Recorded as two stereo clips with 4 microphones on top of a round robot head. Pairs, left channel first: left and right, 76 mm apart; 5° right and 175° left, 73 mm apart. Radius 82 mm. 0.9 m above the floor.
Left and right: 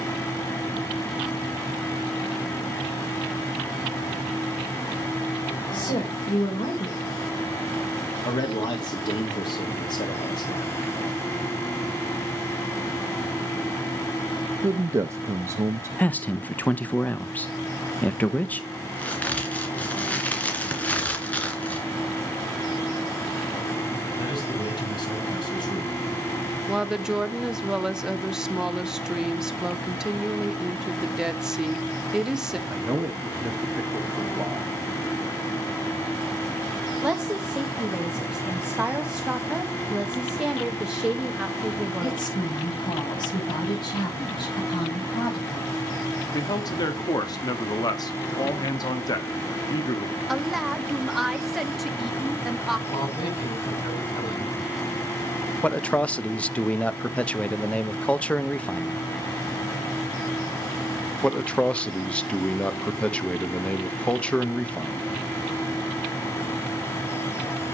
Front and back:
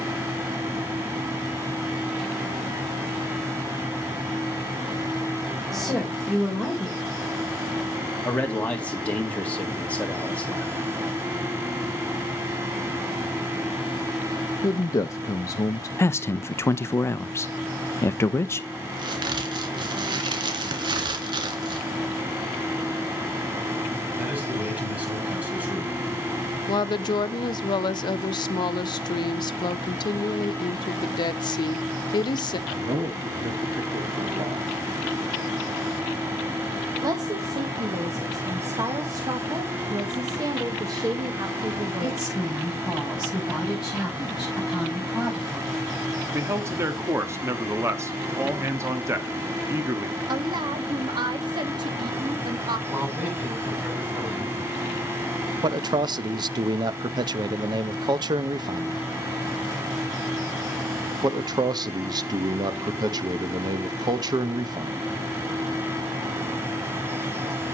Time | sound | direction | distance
5.7 | a woman speaking | 85° left | 3.5 m
8.2 | a man speaking | 65° left | 1.6 m
14.6 | a man speaking | 45° right | 0.6 m
16.0 | a man speaking | 30° left | 0.7 m
18.9 | a crack | 160° left | 2.5 m
24.2 | a man speaking | 105° left | 8 m
26.7 | a woman speaking | 10° right | 0.8 m
32.7 | a man speaking | 160° right | 1.9 m
37.0 | a woman speaking | 165° right | 1.4 m
42.0 | a woman speaking | 105° left | 6.5 m
46.3 | a man speaking | 125° left | 1.5 m
50.3 | a woman speaking | straight behind | 1.9 m
52.9 | a man speaking | 110° left | 9 m
55.6 | a man speaking | 165° left | 0.7 m
61.2 | a man speaking | 165° left | 1.2 m